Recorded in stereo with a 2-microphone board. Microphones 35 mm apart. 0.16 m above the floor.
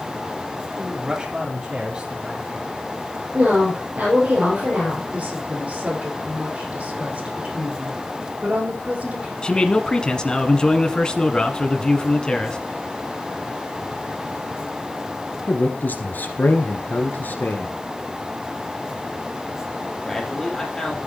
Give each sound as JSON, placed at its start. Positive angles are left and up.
{"t": 0.8, "sound": "a man speaking", "side_deg": -20, "distance_m": 3.0}
{"t": 3.3, "sound": "a woman speaking", "side_deg": -50, "distance_m": 5.5}
{"t": 5.1, "sound": "a woman speaking", "side_deg": -40, "distance_m": 6.0}
{"t": 9.4, "sound": "a man speaking", "side_deg": 25, "distance_m": 1.3}
{"t": 15.5, "sound": "a man speaking", "side_deg": 60, "distance_m": 2.0}
{"t": 20.1, "sound": "a man speaking", "side_deg": 10, "distance_m": 4.0}